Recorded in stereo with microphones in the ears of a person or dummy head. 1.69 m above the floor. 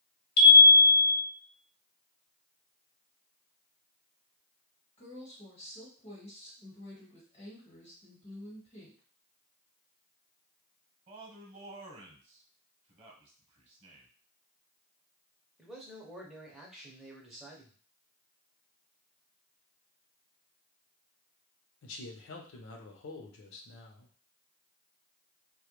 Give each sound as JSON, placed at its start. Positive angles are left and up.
{"t": 0.4, "sound": "a chime", "side_deg": 65, "distance_m": 0.7}
{"t": 5.0, "sound": "a woman speaking", "side_deg": 30, "distance_m": 1.4}
{"t": 11.1, "sound": "a man speaking", "side_deg": -35, "distance_m": 0.9}
{"t": 15.6, "sound": "a man speaking", "side_deg": 0, "distance_m": 0.7}
{"t": 21.8, "sound": "a man speaking", "side_deg": 75, "distance_m": 0.7}